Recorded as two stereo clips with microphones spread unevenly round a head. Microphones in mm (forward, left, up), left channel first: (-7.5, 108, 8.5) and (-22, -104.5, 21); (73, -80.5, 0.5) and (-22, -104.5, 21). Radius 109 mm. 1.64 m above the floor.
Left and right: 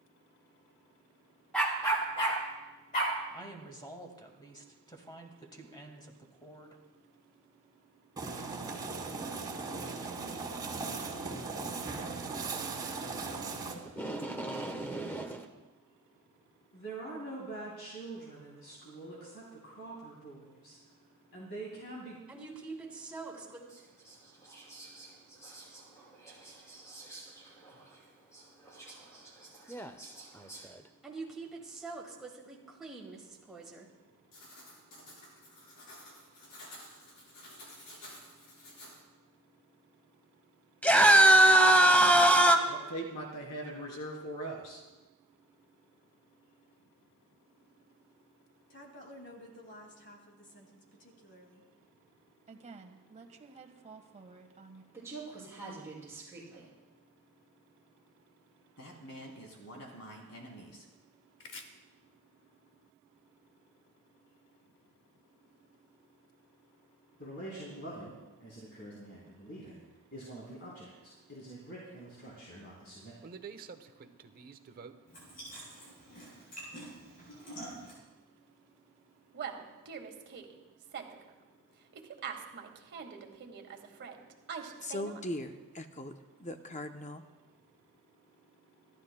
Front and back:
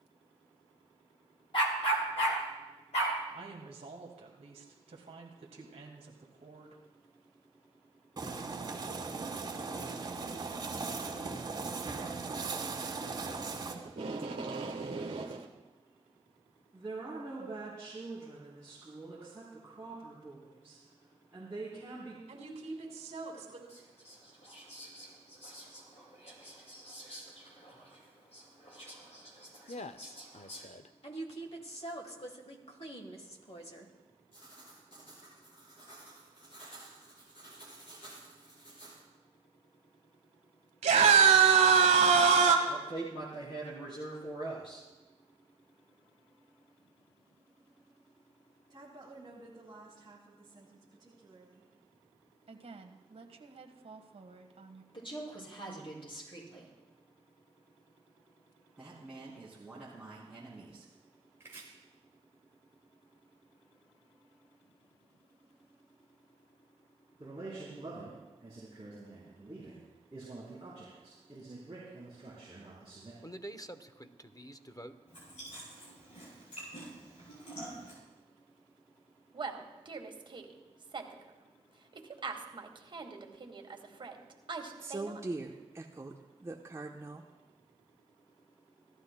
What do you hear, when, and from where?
1.5 s a dog barking: straight ahead, 1.6 m; by 3.2 s 35° left, 3 m
3.3 s a woman speaking: 160° left, 1.9 m
8.2 s boiling: 160° right, 2 m
13.8 s tape being pulled: 170° left, 0.9 m
16.7 s a woman speaking: 115° left, 3 m
22.3 s a woman speaking: straight behind, 3 m
23.7 s whispering: 10° left, 6.5 m
29.7 s a man speaking: 5° left, 0.5 m
31.0 s a woman speaking: 5° right, 2.0 m
34.3 s writing: 70° left, 4.5 m
40.8 s a scream: 170° left, 1.0 m
42.7 s a man speaking: 70° left, 3.5 m
48.7 s a woman speaking: 125° left, 2.5 m
52.5 s a woman speaking: 155° right, 1.4 m
54.9 s a woman speaking: 15° right, 6 m
58.8 s a man speaking: 110° left, 3 m
61.4 s chopping: 120° left, 1.1 m
67.2 s a man speaking: 125° left, 3 m
73.2 s a man speaking: 45° right, 0.8 m
75.1 s chewing: 30° left, 7.5 m
79.3 s a woman speaking: 130° right, 1.8 m
84.8 s a woman speaking: 140° left, 0.7 m